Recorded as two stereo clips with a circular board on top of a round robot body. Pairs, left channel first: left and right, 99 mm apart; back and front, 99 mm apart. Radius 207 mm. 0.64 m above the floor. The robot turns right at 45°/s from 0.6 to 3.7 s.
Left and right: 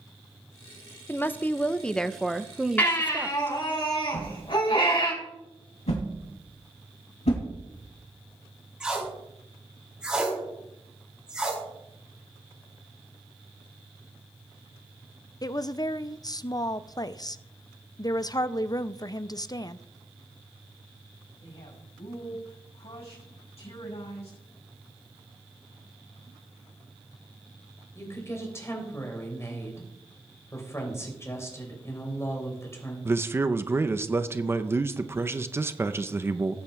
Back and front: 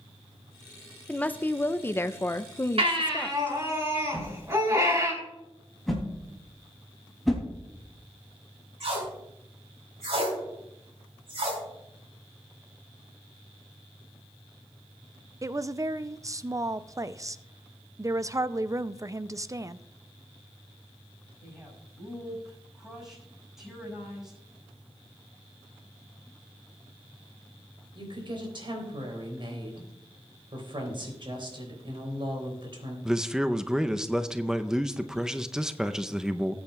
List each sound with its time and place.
1.1 s a woman speaking: 125° left, 0.8 m; by 3.6 s 125° right, 0.8 m
2.8 s a baby crying: 20° left, 6.5 m; by 5.1 s 60° left, 6.5 m
4.1 s a whoosh: 90° left, 3 m
8.8 s tape being pulled: 10° right, 5.5 m
15.4 s a woman speaking: 50° left, 0.6 m
21.4 s a man speaking: 85° left, 6 m
27.9 s a woman speaking: 30° left, 3.5 m
33.0 s a man speaking: 75° right, 0.9 m